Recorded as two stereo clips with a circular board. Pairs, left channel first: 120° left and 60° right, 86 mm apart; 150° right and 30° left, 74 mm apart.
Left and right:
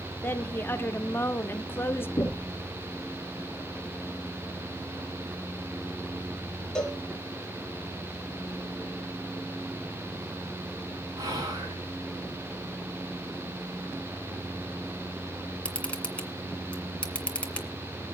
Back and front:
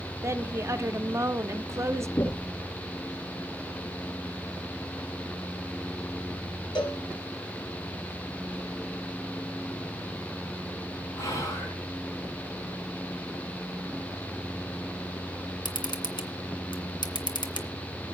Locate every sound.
0.2 s a woman speaking: 65° left, 1.2 m
2.2 s knocking: 160° left, 5.5 m
6.8 s a cowbell: 155° right, 2.0 m
11.2 s whispering: 105° right, 6 m
15.7 s a camera shutter: 165° right, 2 m